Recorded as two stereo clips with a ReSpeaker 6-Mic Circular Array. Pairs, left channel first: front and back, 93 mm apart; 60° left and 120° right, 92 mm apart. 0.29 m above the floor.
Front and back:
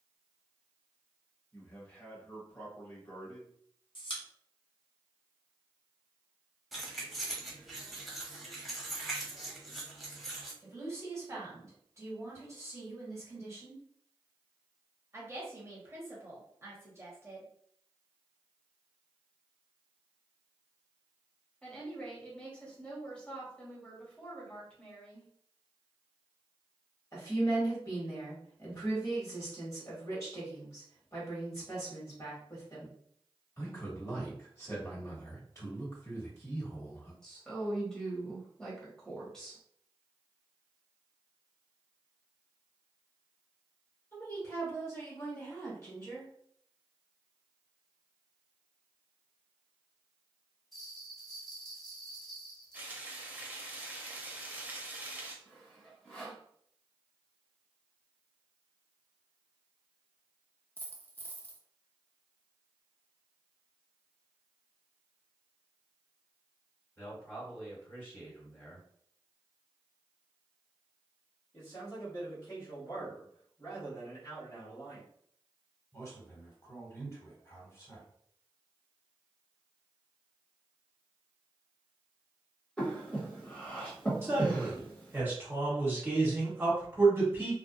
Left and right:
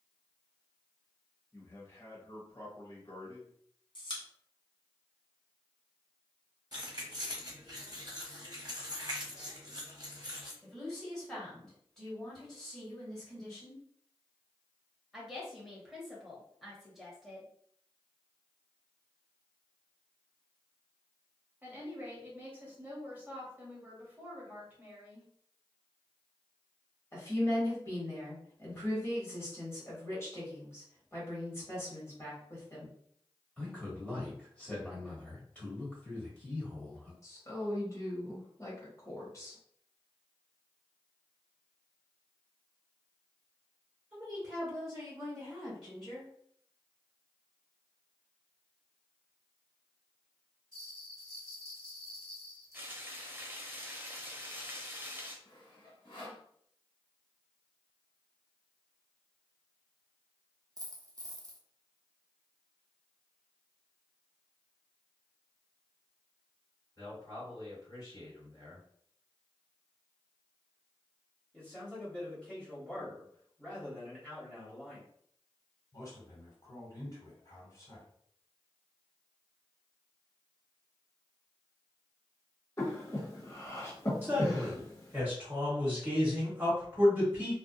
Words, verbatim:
You have had her properly guarded? If Lucy is found, do you want her to see you in this condition? I guess you mean principal, I suggested. At any rate, it makes us no worse off than we were before, remarked Mary. A few men have been there and proved the existence of rich diggings by bringing specimens back with them. I could like, said my mother, to look through the keyhole. So we do, like a corpse. How many tableaus are you going to have, Ginger? They'll probably appreciate him there. It sounds like a bit of occasional barter, rather than an out-and-out alliance. Most of them have crawled into it out of sight. Suddenly, as Tom was gazing up toward the peak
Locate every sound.
1.5 s a man speaking: 60° left, 1.0 m
4.0 s a pop: 30° left, 0.8 m
6.7 s keys jangling: 90° right, 0.9 m
10.6 s a woman speaking: 140° left, 1.7 m
15.1 s a woman speaking: 155° left, 1.1 m
21.6 s a woman speaking: 65° right, 1.0 m
27.1 s a woman speaking: 20° left, 1.2 m
33.6 s a man speaking: straight ahead, 1.5 m
37.2 s a woman speaking: 80° left, 1.1 m
44.1 s a woman speaking: 40° right, 1.4 m
50.7 s a bell: 85° right, 1.3 m
52.7 s frying: 140° right, 0.6 m
55.5 s sawing: 80° left, 1.2 m
60.8 s a dropped coin: 70° right, 0.6 m
67.0 s a man speaking: 55° left, 1.9 m
71.5 s a man speaking: 10° right, 1.0 m
75.9 s a man speaking: 35° left, 2.0 m
82.8 s breathing: 65° left, 1.1 m
84.2 s a man speaking: 165° right, 1.1 m